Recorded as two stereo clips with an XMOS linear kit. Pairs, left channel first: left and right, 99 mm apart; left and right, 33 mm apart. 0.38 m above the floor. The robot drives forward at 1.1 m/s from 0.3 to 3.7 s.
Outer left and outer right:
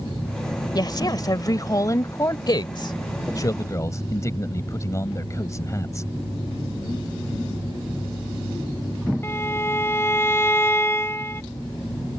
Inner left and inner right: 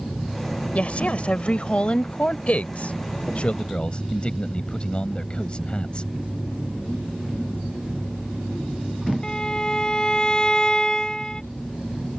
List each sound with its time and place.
0.8 s a woman speaking: 45° left (ahead or behind); by 2.4 s 30° left (ahead or behind)
2.5 s a man speaking: 45° left (ahead or behind); by 6.1 s 35° left (ahead or behind)
9.2 s a violin: 25° left (ahead or behind)